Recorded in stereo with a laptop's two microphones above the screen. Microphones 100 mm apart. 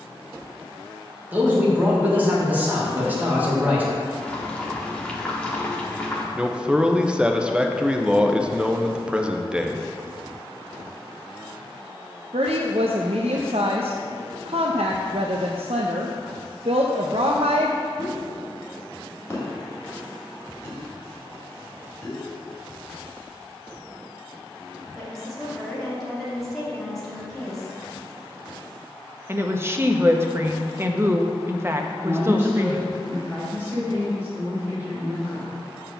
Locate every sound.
1.3 s a man speaking: 15° right (ahead or behind), 1.5 m
4.2 s boiling: 10° left (ahead or behind), 1.1 m
6.3 s a man speaking: 10° right (ahead or behind), 0.8 m
12.3 s a woman speaking: 80° right, 0.6 m
18.0 s a pop: 20° left (ahead or behind), 2.5 m
24.9 s a woman speaking: centre (ahead or behind), 2.5 m
29.3 s a woman speaking: 25° right (ahead or behind), 1.0 m
32.0 s a woman speaking: 20° right (ahead or behind), 3 m